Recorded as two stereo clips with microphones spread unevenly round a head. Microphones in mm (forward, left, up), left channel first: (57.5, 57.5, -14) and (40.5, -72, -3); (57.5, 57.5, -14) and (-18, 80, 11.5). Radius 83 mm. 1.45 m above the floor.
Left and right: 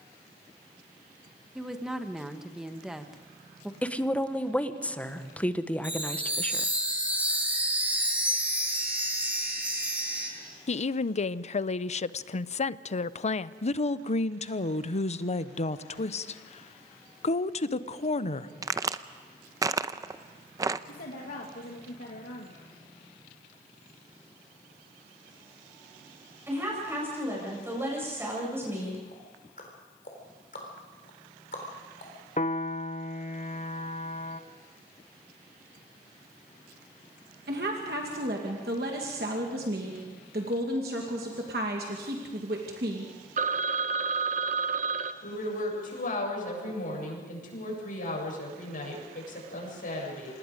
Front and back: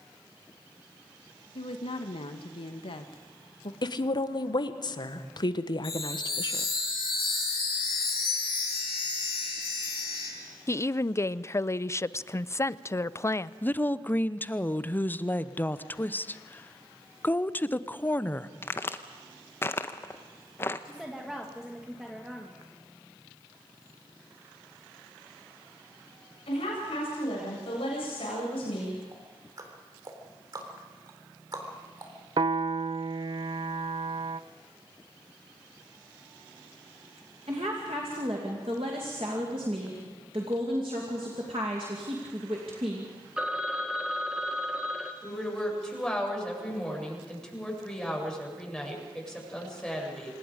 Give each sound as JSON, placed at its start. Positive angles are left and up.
{"t": 1.6, "sound": "a woman speaking", "azimuth_deg": -10, "distance_m": 1.4}
{"t": 3.8, "sound": "a woman speaking", "azimuth_deg": 5, "distance_m": 1.3}
{"t": 5.8, "sound": "a chime", "azimuth_deg": -20, "distance_m": 10.0}
{"t": 10.7, "sound": "a woman speaking", "azimuth_deg": 45, "distance_m": 0.6}
{"t": 13.6, "sound": "a woman speaking", "azimuth_deg": 45, "distance_m": 0.9}
{"t": 18.6, "sound": "a crack", "azimuth_deg": -90, "distance_m": 0.6}
{"t": 20.9, "sound": "a woman speaking", "azimuth_deg": 80, "distance_m": 2.0}
{"t": 26.5, "sound": "a woman speaking", "azimuth_deg": -25, "distance_m": 8.0}
{"t": 29.1, "sound": "ticking", "azimuth_deg": 130, "distance_m": 3.5}
{"t": 32.4, "sound": "a piano", "azimuth_deg": 135, "distance_m": 0.8}
{"t": 37.5, "sound": "a woman speaking", "azimuth_deg": -135, "distance_m": 2.0}
{"t": 43.4, "sound": "a phone ringing", "azimuth_deg": -125, "distance_m": 0.7}
{"t": 45.2, "sound": "a woman speaking", "azimuth_deg": 65, "distance_m": 8.0}